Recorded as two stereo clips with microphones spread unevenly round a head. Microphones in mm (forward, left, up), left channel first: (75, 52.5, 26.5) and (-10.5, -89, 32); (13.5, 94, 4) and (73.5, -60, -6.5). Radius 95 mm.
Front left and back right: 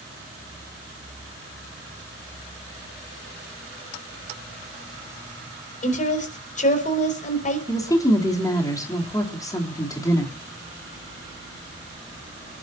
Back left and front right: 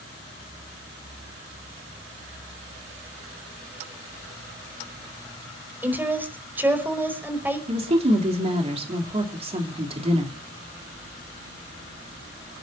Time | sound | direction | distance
5.8 | a woman speaking | 10° left | 5 m
7.7 | a woman speaking | 15° right | 3 m